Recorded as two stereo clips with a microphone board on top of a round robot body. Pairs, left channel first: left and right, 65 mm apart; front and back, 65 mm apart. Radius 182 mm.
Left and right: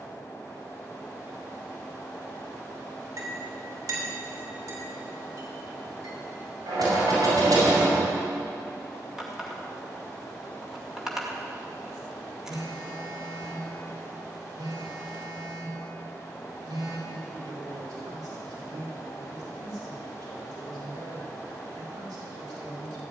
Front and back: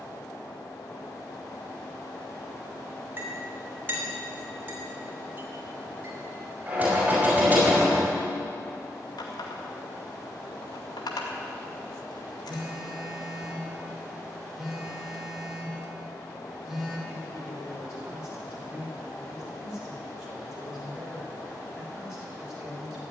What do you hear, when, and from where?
3.2 s a clink: 120° right, 3.5 m
6.7 s knocking: 110° right, 5 m
9.2 s a running tap: 10° right, 2 m
12.5 s a phone buzzing: 95° right, 3 m
17.1 s a man speaking: 100° right, 3.5 m